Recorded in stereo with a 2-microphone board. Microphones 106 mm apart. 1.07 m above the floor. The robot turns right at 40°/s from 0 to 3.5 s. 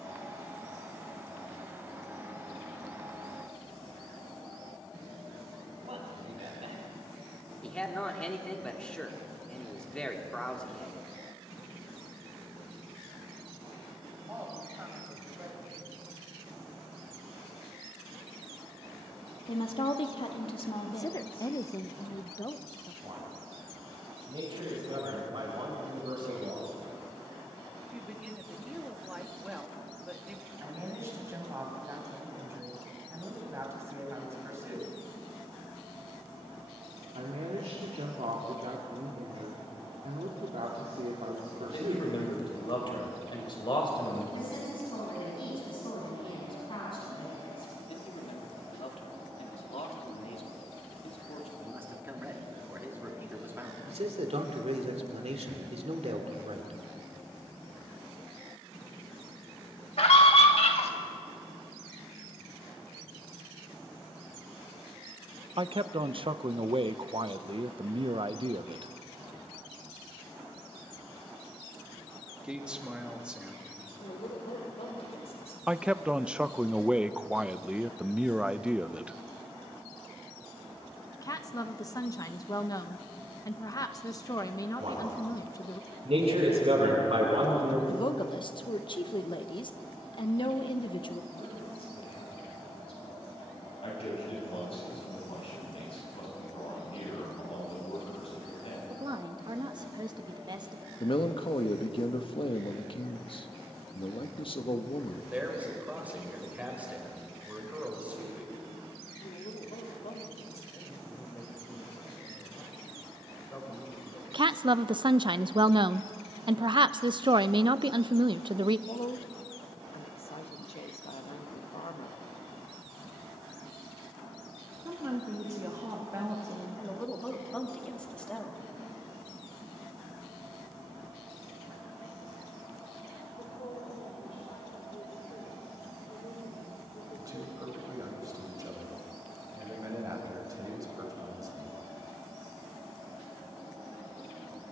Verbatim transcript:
He hadn't on anything but a shirt, and he was very frowsy. They must all be cut into small bits. Consider anything an adult. Nature is governed by one universal law. You begin at the heel of life well, but if I managed to jump off without any injuries, I'm really about to see about its pursuit. I managed to jump off without any injuries. I'm really about to see about its pursuit. Please remember to love her, and it's lost in the... The sentence folded at each was folded again as promised by the text. Simply remember that he loved her, and it's lost in the nasal. His corpse must have come ready before his repeater was found. He says that Doctor Ray's explanation is no doubt correct. I kept on chuckling away quietly at the mere idea of it. Kate smiled sadly. I kept on chuckling away quietly at the mere idea of it. Cat's love of the sunshine is well known, and perhaps this story may not wow. be unfamiliar to the... Nature is governed by one... The vocalists were chiefly ladies, and no individual... I judged it once as one of my shipmates must be drawing near among the workers of the pen. The blind are not supposed to be the best of them. The melancholia began to flame on the canvas, in the likeness of a woman. There was a crossing near the cab stand, where a girl was sweeping. To a little boat bumped against it. Many who have made been friends with her life. Welcome to the boat. Cat's love of the sunshine is well known, and perhaps this story may not be unfamiliar to the reader. Followed an exciting chase by an angry farmer. Sometimes when you see a hawk balancing and the little boat bumped against the stone. The two perfectly understood each other, and a minute after, Teddy was perched on his feet.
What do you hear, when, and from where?
5.8 s a man speaking: 75° right (ahead or behind), 6.5 m
7.6 s a man speaking: 10° left (ahead or behind), 2.5 m
14.3 s a woman speaking: 20° right (ahead or behind), 6 m
19.5 s a woman speaking: 60° left (ahead or behind), 2.0 m
20.9 s a woman speaking: 35° left (ahead or behind), 0.8 m
23.0 s a man speaking: 45° right (ahead or behind), 7 m
27.8 s a woman speaking: 10° right (ahead or behind), 2 m
30.6 s a man speaking: 25° right (ahead or behind), 5.5 m
37.1 s a man speaking: 85° right, 2.5 m
41.6 s a man speaking: 50° left (ahead or behind), 5.5 m
44.3 s a woman speaking: 50° left (ahead or behind), 7.5 m
47.8 s a man speaking: 75° left (ahead or behind), 3 m
51.6 s a man speaking: 20° right (ahead or behind), 3 m
53.9 s a man speaking: 80° right, 2.5 m
60.0 s a scream: 75° left (ahead or behind), 2.5 m
65.6 s a man speaking: 55° right (ahead or behind), 0.8 m
72.4 s a man speaking: 10° right (ahead or behind), 2.5 m
74.0 s a woman speaking: 70° left (ahead or behind), 5 m
75.7 s a man speaking: 10° right (ahead or behind), 0.7 m
81.2 s a woman speaking: 35° left (ahead or behind), 1.2 m
84.8 s a man speaking: 65° right (ahead or behind), 9.5 m
87.9 s a woman speaking: 50° left (ahead or behind), 1.2 m
91.3 s a man speaking: 60° left (ahead or behind), 8 m
93.8 s a man speaking: 65° left (ahead or behind), 9.5 m
98.9 s a woman speaking: 45° right (ahead or behind), 1.4 m
101.0 s a man speaking: 55° left (ahead or behind), 1.4 m
105.3 s a man speaking: 15° right (ahead or behind), 5 m
109.2 s a woman speaking: 80° left, 3 m
110.7 s a man speaking: 20° left (ahead or behind), 5.5 m
114.3 s a woman speaking: 50° right (ahead or behind), 0.5 m
118.9 s a woman speaking: 65° left (ahead or behind), 1.2 m
124.8 s a woman speaking: 30° right (ahead or behind), 2 m
126.8 s a woman speaking: 10° left (ahead or behind), 2.5 m
133.4 s a woman speaking: 60° left (ahead or behind), 3 m
137.2 s a man speaking: 35° right (ahead or behind), 5.5 m